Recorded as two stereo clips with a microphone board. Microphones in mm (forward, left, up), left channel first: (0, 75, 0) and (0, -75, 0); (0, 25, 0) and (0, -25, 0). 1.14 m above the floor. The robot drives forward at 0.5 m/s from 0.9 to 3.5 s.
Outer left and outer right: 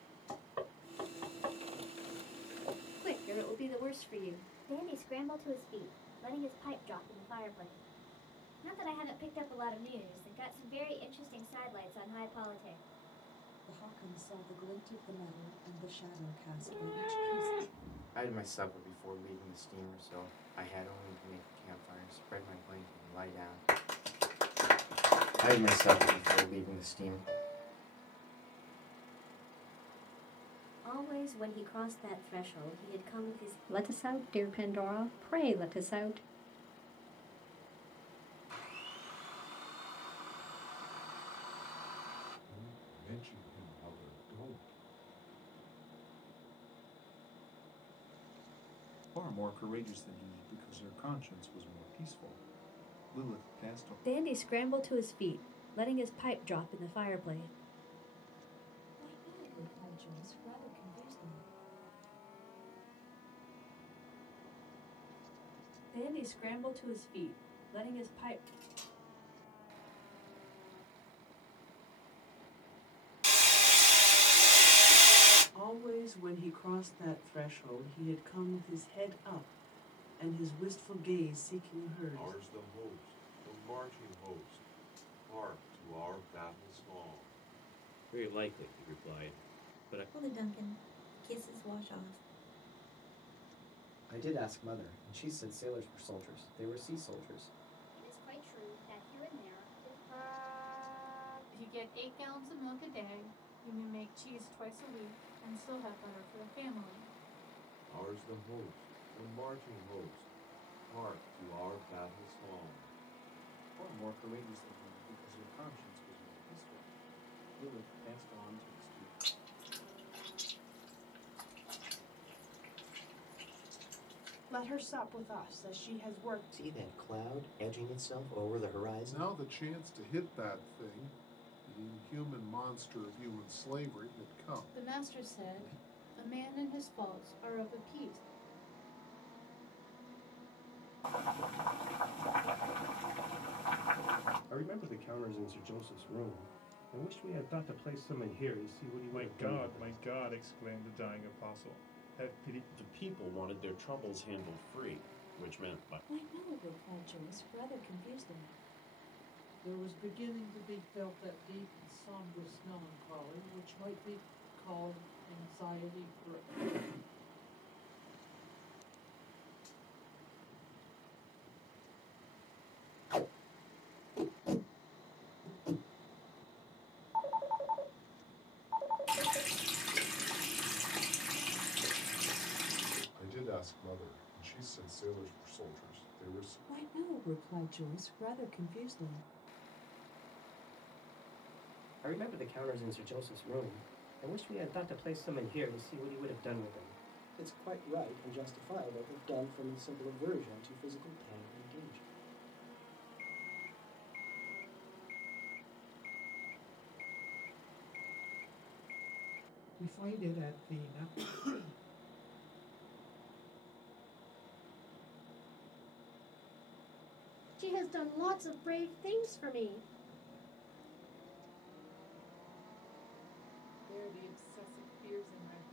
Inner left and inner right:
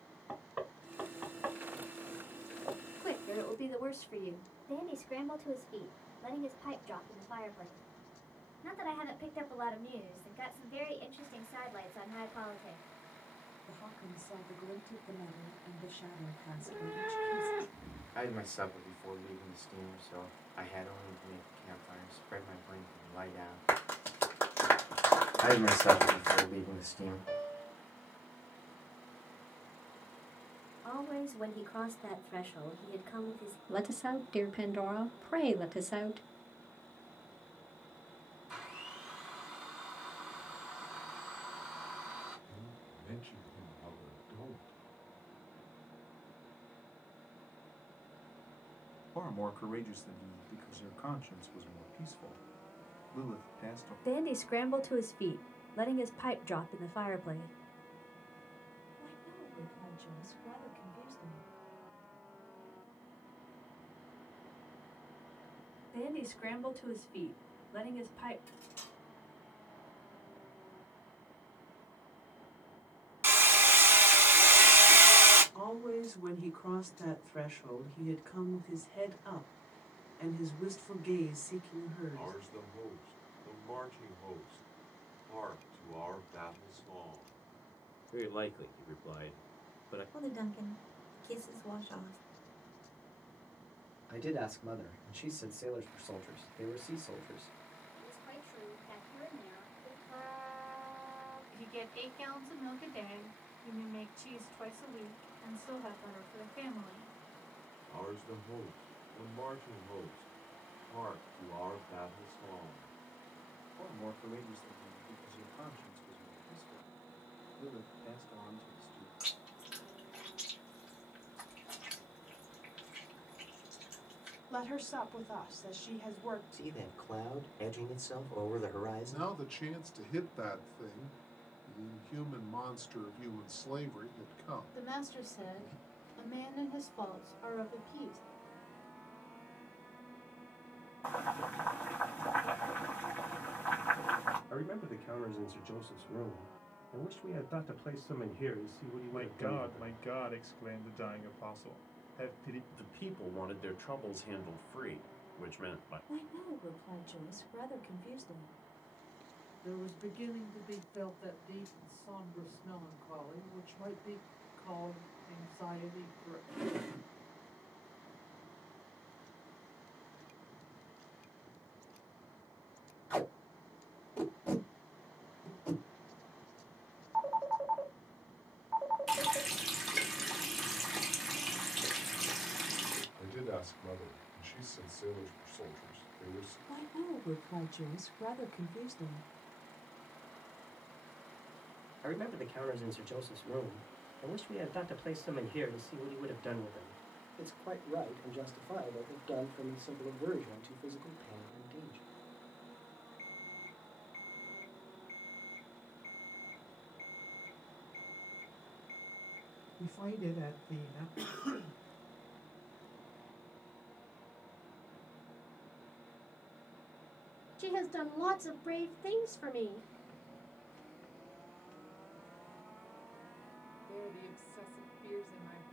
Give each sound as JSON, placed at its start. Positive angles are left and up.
{"t": 0.3, "sound": "knocking", "side_deg": -25, "distance_m": 1.6}
{"t": 3.0, "sound": "a woman speaking", "side_deg": 70, "distance_m": 0.9}
{"t": 4.7, "sound": "a woman speaking", "side_deg": 10, "distance_m": 1.7}
{"t": 8.6, "sound": "a woman speaking", "side_deg": 40, "distance_m": 1.9}
{"t": 13.7, "sound": "a woman speaking", "side_deg": 35, "distance_m": 1.4}
{"t": 16.5, "sound": "a cat meowing", "side_deg": -35, "distance_m": 0.7}
{"t": 18.1, "sound": "a man speaking", "side_deg": 25, "distance_m": 1.1}
{"t": 23.7, "sound": "a clap", "side_deg": 50, "distance_m": 1.1}
{"t": 25.4, "sound": "a man speaking", "side_deg": 65, "distance_m": 1.1}
{"t": 27.3, "sound": "a piano", "side_deg": 15, "distance_m": 1.2}
{"t": 30.8, "sound": "a woman speaking", "side_deg": 30, "distance_m": 1.0}
{"t": 33.7, "sound": "a woman speaking", "side_deg": -10, "distance_m": 0.6}
{"t": 38.5, "sound": "a blender", "side_deg": -5, "distance_m": 2.5}
{"t": 42.5, "sound": "a man speaking", "side_deg": 25, "distance_m": 1.8}
{"t": 49.1, "sound": "a man speaking", "side_deg": 50, "distance_m": 0.8}
{"t": 54.0, "sound": "a woman speaking", "side_deg": 60, "distance_m": 0.5}
{"t": 59.0, "sound": "a woman speaking", "side_deg": 45, "distance_m": 1.7}
{"t": 65.9, "sound": "a woman speaking", "side_deg": 40, "distance_m": 2.5}
{"t": 68.5, "sound": "cutlery clinking", "side_deg": 55, "distance_m": 1.6}
{"t": 73.2, "sound": "hammering", "side_deg": -45, "distance_m": 0.8}
{"t": 75.5, "sound": "a woman speaking", "side_deg": 5, "distance_m": 1.5}
{"t": 82.1, "sound": "a man speaking", "side_deg": 5, "distance_m": 1.5}
{"t": 88.1, "sound": "a man speaking", "side_deg": 80, "distance_m": 0.5}
{"t": 90.1, "sound": "a woman speaking", "side_deg": 75, "distance_m": 1.0}
{"t": 94.1, "sound": "a man speaking", "side_deg": -25, "distance_m": 1.0}
{"t": 98.0, "sound": "a woman speaking", "side_deg": 45, "distance_m": 1.5}
{"t": 100.1, "sound": "a trumpet", "side_deg": 5, "distance_m": 0.7}
{"t": 101.5, "sound": "a woman speaking", "side_deg": 30, "distance_m": 2.5}
{"t": 107.9, "sound": "a man speaking", "side_deg": 35, "distance_m": 1.4}
{"t": 113.8, "sound": "a man speaking", "side_deg": 25, "distance_m": 1.9}
{"t": 119.2, "sound": "chewing", "side_deg": -10, "distance_m": 1.7}
{"t": 124.5, "sound": "a woman speaking", "side_deg": 10, "distance_m": 1.6}
{"t": 126.5, "sound": "a man speaking", "side_deg": 55, "distance_m": 1.1}
{"t": 129.1, "sound": "a man speaking", "side_deg": 10, "distance_m": 0.9}
{"t": 134.8, "sound": "a woman speaking", "side_deg": 75, "distance_m": 1.0}
{"t": 141.0, "sound": "boiling", "side_deg": 35, "distance_m": 1.1}
{"t": 144.5, "sound": "a man speaking", "side_deg": 45, "distance_m": 0.7}
{"t": 149.1, "sound": "a man speaking", "side_deg": 60, "distance_m": 0.5}
{"t": 152.7, "sound": "a man speaking", "side_deg": 45, "distance_m": 0.6}
{"t": 156.1, "sound": "a woman speaking", "side_deg": 50, "distance_m": 0.9}
{"t": 159.6, "sound": "a man speaking", "side_deg": 40, "distance_m": 2.0}
{"t": 166.5, "sound": "a drawer", "side_deg": -10, "distance_m": 0.7}
{"t": 173.1, "sound": "tape being pulled", "side_deg": 25, "distance_m": 2.0}
{"t": 177.1, "sound": "a phone ringing", "side_deg": -15, "distance_m": 0.7}
{"t": 179.1, "sound": "a running tap", "side_deg": 0, "distance_m": 0.6}
{"t": 183.2, "sound": "a man speaking", "side_deg": 40, "distance_m": 1.6}
{"t": 186.7, "sound": "a woman speaking", "side_deg": 80, "distance_m": 0.9}
{"t": 192.0, "sound": "a man speaking", "side_deg": -15, "distance_m": 1.8}
{"t": 197.4, "sound": "a man speaking", "side_deg": -35, "distance_m": 0.9}
{"t": 203.2, "sound": "an alarm clock", "side_deg": 55, "distance_m": 1.1}
{"t": 209.8, "sound": "a man speaking", "side_deg": 85, "distance_m": 0.7}
{"t": 211.2, "sound": "a cough", "side_deg": 35, "distance_m": 1.7}
{"t": 217.6, "sound": "a woman speaking", "side_deg": 55, "distance_m": 1.2}
{"t": 223.8, "sound": "a woman speaking", "side_deg": 45, "distance_m": 1.3}